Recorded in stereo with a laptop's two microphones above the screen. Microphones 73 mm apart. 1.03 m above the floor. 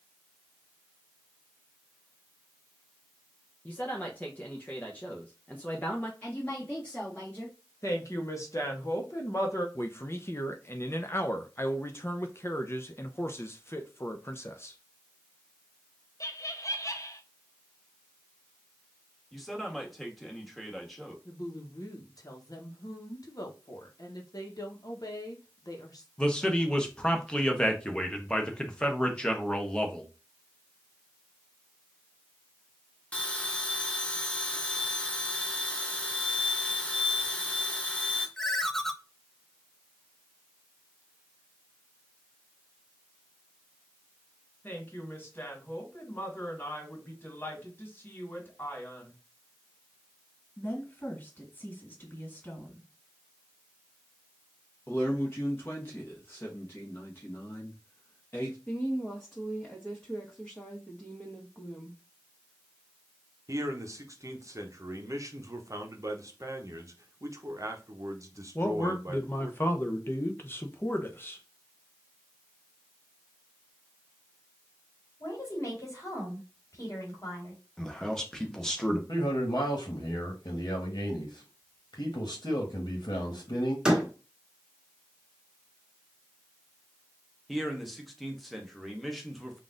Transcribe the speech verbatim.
You said I might take to any trade I chose, and so I bound my... And you may think so, Major. Thank you, Miss Stanhope, and Mother... Wait for me here, and in an hour I will return with carriages and horses fit for a princess. You said I might take to any trade I chose. The Boolaroo tells them whom to vote for, and if they don't obey, they are... The city was promptly evacuated by the Confederate General Lovell. Thank you, Miss Stanhope, and Mother and I would be delighted to see you at Ion. Then first it ceases to be a stone. Palermo, June twentieth, seventeen ninety-nine. Eighth. Singing lustily as if to exorcise the demon of gloom. Here in the sixteenth century, missions were founded by the Spaniards, which were afterwards destroyed. What work by did my father do to support us? Where does he make his home? Peter inquired. In the house people stirred up three hundred miles from here in the Alleghenies. People still can be found spinning. Here in the sixteenth century, missions were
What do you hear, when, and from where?
3.6 s a man speaking: 20° left (ahead or behind), 0.8 m
6.2 s a woman speaking: 20° left (ahead or behind), 1.8 m
7.8 s a woman speaking: 45° left (ahead or behind), 0.9 m
9.8 s a man speaking: 35° left (ahead or behind), 0.6 m
16.2 s laughter: 45° left (ahead or behind), 0.9 m
19.3 s a man speaking: centre (ahead or behind), 1.6 m
21.2 s a woman speaking: 55° left (ahead or behind), 1.0 m
26.2 s a man speaking: 10° left (ahead or behind), 0.7 m
33.1 s a bell: 15° left (ahead or behind), 0.8 m
38.4 s a ringtone: 5° left (ahead or behind), 0.5 m
44.6 s a woman speaking: 25° left (ahead or behind), 1.9 m
50.6 s a woman speaking: 20° left (ahead or behind), 2 m
54.9 s a man speaking: 30° left (ahead or behind), 1.1 m
58.7 s a woman speaking: 15° left (ahead or behind), 1.3 m
63.5 s a man speaking: 45° right (ahead or behind), 0.7 m
68.5 s a man speaking: 30° left (ahead or behind), 0.7 m
75.2 s a woman speaking: 45° left (ahead or behind), 1.8 m
77.8 s a man speaking: 10° left (ahead or behind), 0.8 m
79.1 s a man speaking: 75° left (ahead or behind), 1.2 m
83.8 s a door slam: 10° right (ahead or behind), 1.5 m
87.5 s a man speaking: centre (ahead or behind), 0.8 m